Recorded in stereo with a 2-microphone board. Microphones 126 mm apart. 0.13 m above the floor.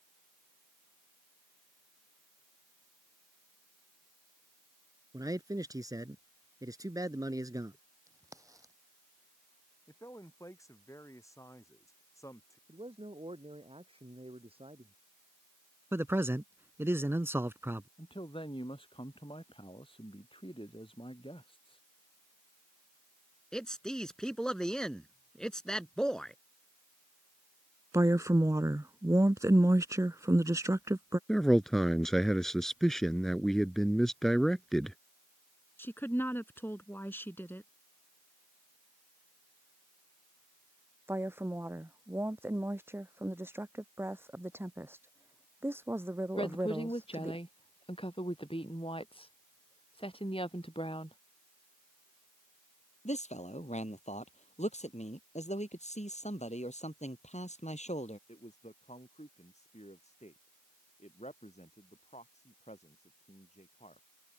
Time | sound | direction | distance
5.1 | a man speaking | 30° right (ahead or behind) | ?
8.1 | a crack | 25° right (ahead or behind) | ?
9.9 | a man speaking | 25° left (ahead or behind) | ?
12.7 | a man speaking | 50° right (ahead or behind) | ?
15.9 | a man speaking | 20° right (ahead or behind) | ?
18.0 | a man speaking | 45° left (ahead or behind) | ?
23.5 | a man speaking | 5° left (ahead or behind) | ?
27.9 | a woman speaking | 25° right (ahead or behind) | ?
31.3 | a man speaking | 5° left (ahead or behind) | ?
35.8 | a woman speaking | 15° left (ahead or behind) | ?
41.1 | a woman speaking | 20° right (ahead or behind) | ?
46.4 | a woman speaking | 45° left (ahead or behind) | ?
53.0 | a man speaking | 65° left (ahead or behind) | ?
58.3 | a man speaking | 65° left (ahead or behind) | ?